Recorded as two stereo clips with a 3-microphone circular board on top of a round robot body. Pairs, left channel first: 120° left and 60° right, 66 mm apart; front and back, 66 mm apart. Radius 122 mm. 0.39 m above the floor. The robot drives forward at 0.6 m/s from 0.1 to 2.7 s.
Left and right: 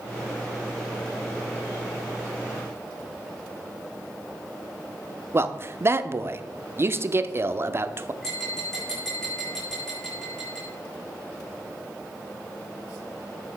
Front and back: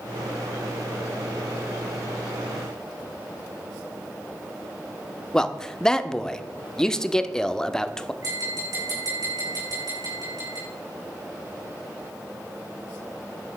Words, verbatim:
Well, that boy used to get ill about tw-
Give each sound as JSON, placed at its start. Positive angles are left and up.
{"t": 5.3, "sound": "a man speaking", "azimuth_deg": -75, "distance_m": 1.0}
{"t": 8.2, "sound": "tapping", "azimuth_deg": -155, "distance_m": 7.0}